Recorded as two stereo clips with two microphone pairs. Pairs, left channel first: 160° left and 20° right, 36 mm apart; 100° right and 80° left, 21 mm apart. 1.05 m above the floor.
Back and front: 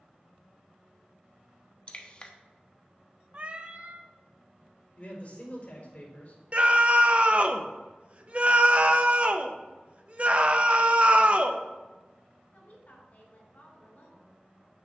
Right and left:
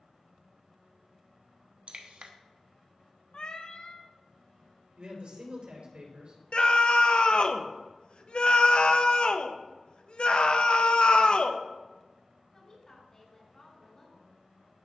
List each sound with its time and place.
1.9 s dripping: 100° left, 0.8 m
3.3 s a cat meowing: 65° right, 0.8 m
5.0 s a man speaking: 115° left, 4.5 m
6.5 s a scream: 70° right, 0.9 m
12.5 s a woman speaking: 165° right, 3.5 m